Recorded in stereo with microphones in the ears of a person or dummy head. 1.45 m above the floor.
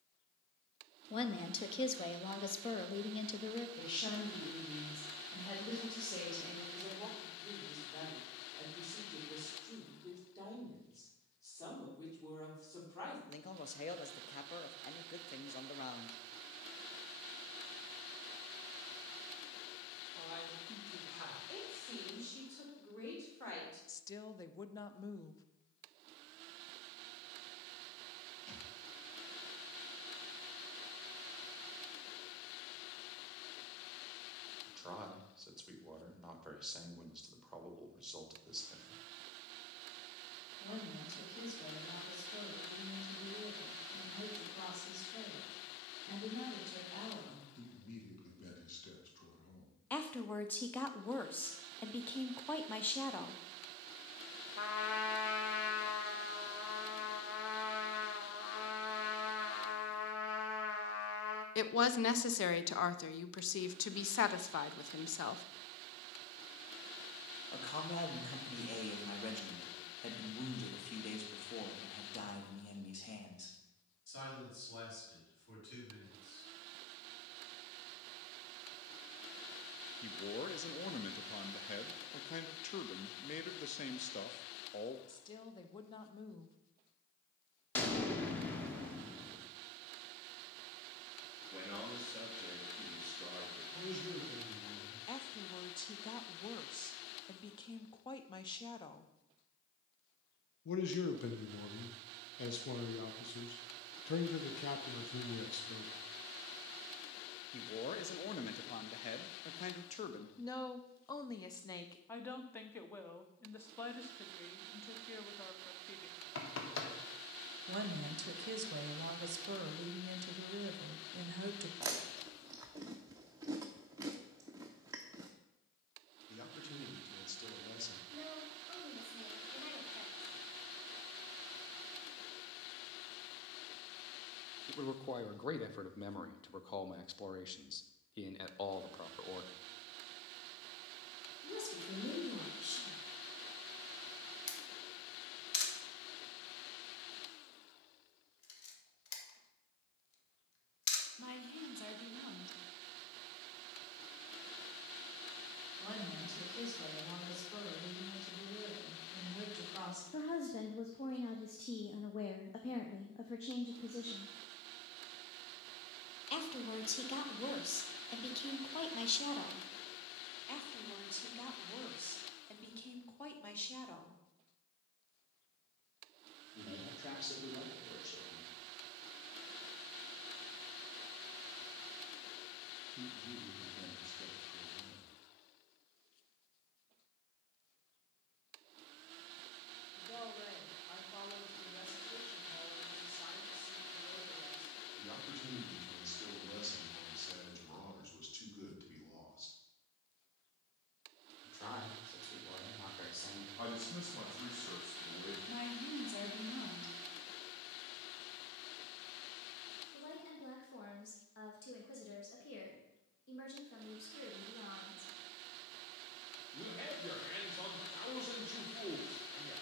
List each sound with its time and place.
1.1 s a woman speaking: 30° left (ahead or behind), 0.8 m
3.8 s a woman speaking: 30° left (ahead or behind), 1.6 m
6.7 s a woman speaking: 20° left (ahead or behind), 3.5 m
13.3 s a man speaking: 35° left (ahead or behind), 0.6 m
20.1 s a man speaking: 65° left (ahead or behind), 2.5 m
21.5 s a woman speaking: 15° left (ahead or behind), 2.5 m
23.9 s a woman speaking: 20° left (ahead or behind), 0.6 m
28.5 s a thud: 5° left (ahead or behind), 4 m
34.7 s a man speaking: centre (ahead or behind), 1.4 m
40.6 s a woman speaking: 40° left (ahead or behind), 4 m
47.6 s a man speaking: 50° left (ahead or behind), 1.6 m
49.9 s a woman speaking: 10° left (ahead or behind), 0.6 m
54.6 s a trumpet: 60° left (ahead or behind), 1.0 m
61.5 s a woman speaking: 70° left (ahead or behind), 0.6 m
67.5 s a man speaking: 35° left (ahead or behind), 1.3 m
74.1 s a man speaking: 55° left (ahead or behind), 4 m
80.0 s a man speaking: 30° left (ahead or behind), 0.6 m
85.1 s a woman speaking: 30° left (ahead or behind), 1.0 m
87.8 s an explosion: 10° left (ahead or behind), 1.1 m
91.5 s a man speaking: 10° right (ahead or behind), 3 m
93.7 s a man speaking: centre (ahead or behind), 3.5 m
95.1 s a woman speaking: 25° left (ahead or behind), 0.6 m
100.7 s a man speaking: 65° left (ahead or behind), 0.7 m
107.5 s a man speaking: 35° left (ahead or behind), 0.7 m
110.4 s a woman speaking: 20° left (ahead or behind), 0.6 m
112.1 s a woman speaking: 10° left (ahead or behind), 0.8 m
116.3 s knocking: 75° left (ahead or behind), 1.3 m
117.7 s a woman speaking: 55° right (ahead or behind), 0.7 m
121.8 s chewing: 10° right (ahead or behind), 0.5 m
126.3 s a man speaking: 50° left (ahead or behind), 1.3 m
128.1 s a woman speaking: 5° right (ahead or behind), 1.5 m
134.7 s a man speaking: 30° left (ahead or behind), 0.7 m
141.4 s a woman speaking: 65° left (ahead or behind), 3 m
144.5 s a camera shutter: 65° left (ahead or behind), 1.6 m
151.2 s a woman speaking: 70° left (ahead or behind), 1.2 m
155.8 s a woman speaking: centre (ahead or behind), 5 m
160.1 s a woman speaking: 30° left (ahead or behind), 0.7 m
166.3 s a woman speaking: 35° left (ahead or behind), 1.1 m
170.5 s a woman speaking: 10° left (ahead or behind), 1.3 m
176.5 s a man speaking: 25° left (ahead or behind), 2.5 m
183.0 s a man speaking: 20° left (ahead or behind), 1.1 m
190.0 s a woman speaking: 15° left (ahead or behind), 1.5 m
195.0 s a man speaking: 20° left (ahead or behind), 3 m
201.4 s a man speaking: 15° left (ahead or behind), 4 m
203.6 s a man speaking: 50° left (ahead or behind), 1.8 m
205.5 s a woman speaking: 60° left (ahead or behind), 2.0 m
209.9 s a woman speaking: 55° left (ahead or behind), 1.3 m
216.5 s a man speaking: 15° left (ahead or behind), 1.3 m